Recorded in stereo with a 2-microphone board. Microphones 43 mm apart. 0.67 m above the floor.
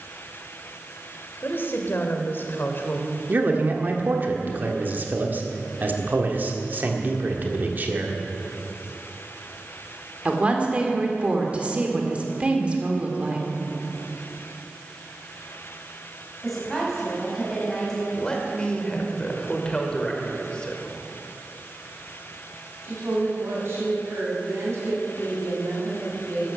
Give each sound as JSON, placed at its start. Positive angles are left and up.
{"t": 1.4, "sound": "a woman speaking", "side_deg": 55, "distance_m": 2.0}
{"t": 3.3, "sound": "a man speaking", "side_deg": -45, "distance_m": 1.6}
{"t": 10.2, "sound": "a woman speaking", "side_deg": -30, "distance_m": 2.0}
{"t": 16.4, "sound": "a woman speaking", "side_deg": 5, "distance_m": 4.5}
{"t": 18.1, "sound": "a man speaking", "side_deg": 20, "distance_m": 2.5}
{"t": 22.8, "sound": "a woman speaking", "side_deg": -75, "distance_m": 6.0}